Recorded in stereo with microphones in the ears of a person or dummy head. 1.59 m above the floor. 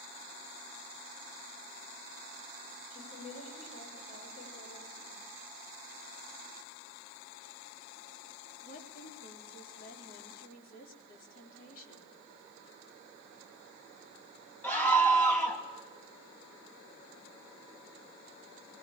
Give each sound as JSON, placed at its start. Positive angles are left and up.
{"t": 2.9, "sound": "a woman speaking", "side_deg": 40, "distance_m": 7.0}
{"t": 8.6, "sound": "a woman speaking", "side_deg": 55, "distance_m": 3.5}
{"t": 14.6, "sound": "a scream", "side_deg": 15, "distance_m": 2.0}